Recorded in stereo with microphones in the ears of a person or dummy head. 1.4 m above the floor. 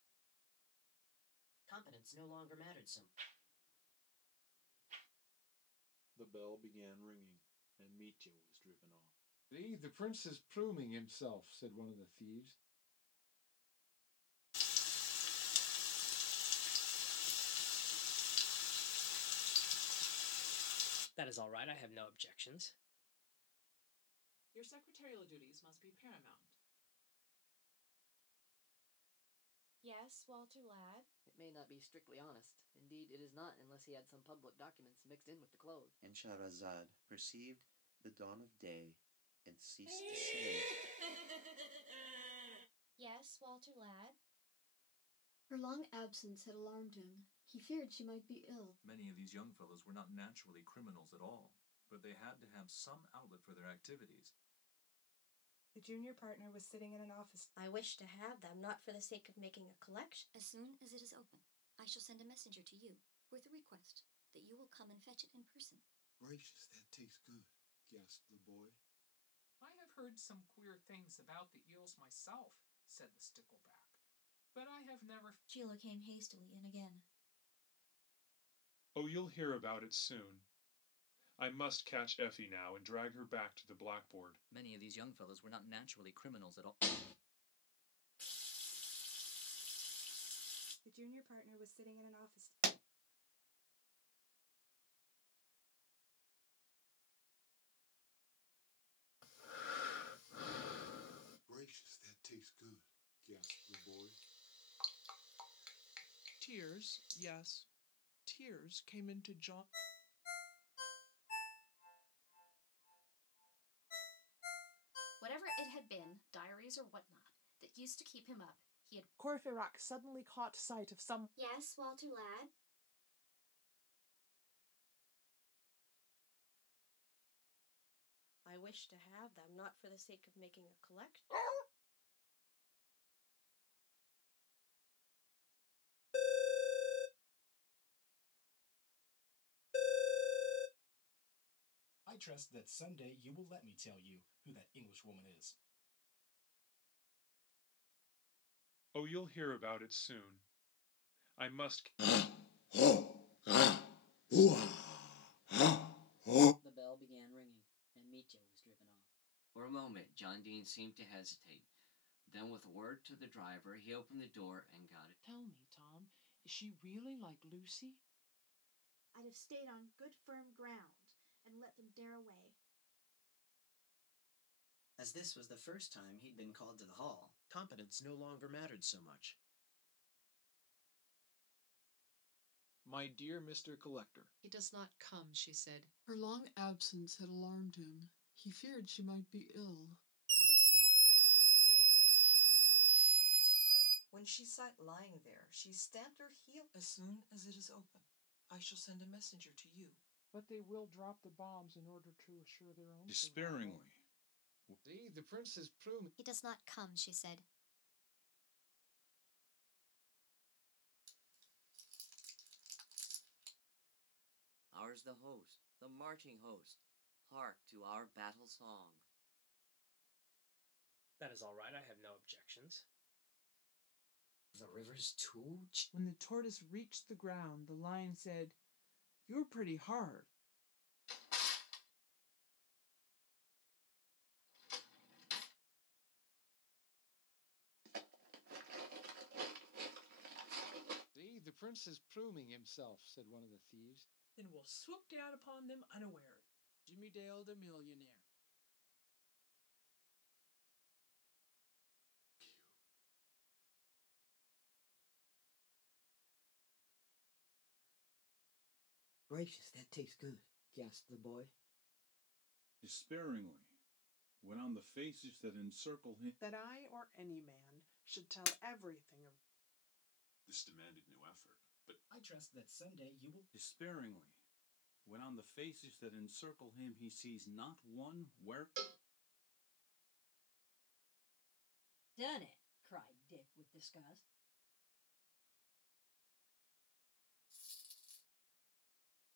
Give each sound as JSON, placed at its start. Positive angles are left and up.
{"t": 1.7, "sound": "a man speaking", "side_deg": 40, "distance_m": 2.0}
{"t": 3.2, "sound": "a whoosh", "side_deg": -40, "distance_m": 0.6}
{"t": 6.2, "sound": "a man speaking", "side_deg": -15, "distance_m": 1.0}
{"t": 9.5, "sound": "a man speaking", "side_deg": 45, "distance_m": 0.9}
{"t": 14.5, "sound": "frying", "side_deg": 70, "distance_m": 0.7}
{"t": 21.2, "sound": "a man speaking", "side_deg": 35, "distance_m": 0.6}
{"t": 24.5, "sound": "a woman speaking", "side_deg": 45, "distance_m": 1.9}
{"t": 29.8, "sound": "a woman speaking", "side_deg": -30, "distance_m": 1.0}
{"t": 31.3, "sound": "a man speaking", "side_deg": 10, "distance_m": 1.0}
{"t": 36.0, "sound": "a man speaking", "side_deg": -45, "distance_m": 0.7}
{"t": 39.9, "sound": "laughter", "side_deg": -35, "distance_m": 0.9}
{"t": 43.0, "sound": "a woman speaking", "side_deg": -25, "distance_m": 1.0}
{"t": 45.5, "sound": "a woman speaking", "side_deg": 20, "distance_m": 1.0}
{"t": 48.8, "sound": "a man speaking", "side_deg": 70, "distance_m": 1.2}
{"t": 55.8, "sound": "a woman speaking", "side_deg": 30, "distance_m": 1.5}
{"t": 57.6, "sound": "a woman speaking", "side_deg": 55, "distance_m": 1.2}
{"t": 60.3, "sound": "a woman speaking", "side_deg": -60, "distance_m": 0.7}
{"t": 66.2, "sound": "a man speaking", "side_deg": 85, "distance_m": 1.7}
{"t": 69.6, "sound": "a woman speaking", "side_deg": 70, "distance_m": 2.0}
{"t": 75.5, "sound": "a woman speaking", "side_deg": 90, "distance_m": 2.0}
{"t": 79.0, "sound": "a man speaking", "side_deg": 20, "distance_m": 1.0}
{"t": 84.5, "sound": "a man speaking", "side_deg": 65, "distance_m": 0.6}
{"t": 86.8, "sound": "a rattle", "side_deg": 10, "distance_m": 0.9}
{"t": 88.2, "sound": "a running tap", "side_deg": 10, "distance_m": 1.1}
{"t": 90.8, "sound": "a woman speaking", "side_deg": -65, "distance_m": 0.7}
{"t": 92.6, "sound": "a pop", "side_deg": -55, "distance_m": 1.2}
{"t": 99.2, "sound": "breathing", "side_deg": 65, "distance_m": 2.0}
{"t": 101.5, "sound": "a man speaking", "side_deg": 80, "distance_m": 2.0}
{"t": 103.4, "sound": "dripping", "side_deg": -5, "distance_m": 0.7}
{"t": 106.4, "sound": "a woman speaking", "side_deg": 50, "distance_m": 0.7}
{"t": 109.7, "sound": "a ringtone", "side_deg": 50, "distance_m": 1.9}
{"t": 115.2, "sound": "a woman speaking", "side_deg": 85, "distance_m": 1.8}
{"t": 119.2, "sound": "a woman speaking", "side_deg": -10, "distance_m": 0.5}
{"t": 121.4, "sound": "a woman speaking", "side_deg": -60, "distance_m": 1.1}
{"t": 128.4, "sound": "a woman speaking", "side_deg": 40, "distance_m": 0.9}
{"t": 131.3, "sound": "a dog barking", "side_deg": 25, "distance_m": 1.5}
{"t": 136.1, "sound": "a phone ringing", "side_deg": 40, "distance_m": 1.7}
{"t": 142.1, "sound": "a man speaking", "side_deg": 45, "distance_m": 2.0}
{"t": 148.9, "sound": "a man speaking", "side_deg": 10, "distance_m": 0.9}
{"t": 152.0, "sound": "a shout", "side_deg": 55, "distance_m": 0.6}
{"t": 156.6, "sound": "a man speaking", "side_deg": 30, "distance_m": 1.1}
{"t": 159.6, "sound": "a man speaking", "side_deg": 65, "distance_m": 2.0}
{"t": 165.2, "sound": "a woman speaking", "side_deg": 5, "distance_m": 0.7}
{"t": 169.1, "sound": "a woman speaking", "side_deg": -80, "distance_m": 0.7}
{"t": 175.0, "sound": "a man speaking", "side_deg": 70, "distance_m": 1.6}
{"t": 177.5, "sound": "a man speaking", "side_deg": 65, "distance_m": 0.9}
{"t": 182.8, "sound": "a man speaking", "side_deg": 10, "distance_m": 0.7}
{"t": 184.4, "sound": "a woman speaking", "side_deg": -65, "distance_m": 0.7}
{"t": 186.1, "sound": "a woman speaking", "side_deg": 70, "distance_m": 0.9}
{"t": 190.3, "sound": "a scream", "side_deg": -30, "distance_m": 1.0}
{"t": 194.1, "sound": "a woman speaking", "side_deg": 60, "distance_m": 2.0}
{"t": 196.7, "sound": "a woman speaking", "side_deg": 80, "distance_m": 2.0}
{"t": 200.3, "sound": "a woman speaking", "side_deg": 20, "distance_m": 0.5}
{"t": 203.1, "sound": "a man speaking", "side_deg": 40, "distance_m": 0.7}
{"t": 204.8, "sound": "a man speaking", "side_deg": -55, "distance_m": 0.7}
{"t": 206.2, "sound": "a woman speaking", "side_deg": 80, "distance_m": 0.6}
{"t": 211.1, "sound": "chewing", "side_deg": -60, "distance_m": 1.2}
{"t": 214.7, "sound": "a man speaking", "side_deg": -55, "distance_m": 0.7}
{"t": 221.2, "sound": "a man speaking", "side_deg": -15, "distance_m": 1.0}
{"t": 224.5, "sound": "a man speaking", "side_deg": 30, "distance_m": 1.4}
{"t": 225.9, "sound": "a woman speaking", "side_deg": 50, "distance_m": 0.6}
{"t": 231.1, "sound": "a drawer", "side_deg": 60, "distance_m": 2.5}
{"t": 237.8, "sound": "dishes clattering", "side_deg": -50, "distance_m": 0.7}
{"t": 241.2, "sound": "a man speaking", "side_deg": 50, "distance_m": 0.5}
{"t": 244.4, "sound": "a woman speaking", "side_deg": 80, "distance_m": 1.7}
{"t": 246.9, "sound": "a woman speaking", "side_deg": 85, "distance_m": 0.8}
{"t": 252.4, "sound": "whispering", "side_deg": 80, "distance_m": 1.9}
{"t": 259.3, "sound": "a man speaking", "side_deg": 25, "distance_m": 0.7}
{"t": 262.8, "sound": "a man speaking", "side_deg": -40, "distance_m": 0.7}
{"t": 266.4, "sound": "a woman speaking", "side_deg": 15, "distance_m": 0.9}
{"t": 268.5, "sound": "breaking glass", "side_deg": 70, "distance_m": 1.6}
{"t": 270.5, "sound": "a man speaking", "side_deg": 60, "distance_m": 1.6}
{"t": 272.1, "sound": "a man speaking", "side_deg": 40, "distance_m": 2.5}
{"t": 273.5, "sound": "a man speaking", "side_deg": 45, "distance_m": 0.7}
{"t": 278.8, "sound": "a cowbell", "side_deg": -45, "distance_m": 0.7}
{"t": 282.2, "sound": "a woman speaking", "side_deg": 50, "distance_m": 1.6}
{"t": 287.5, "sound": "a dropped coin", "side_deg": 10, "distance_m": 1.3}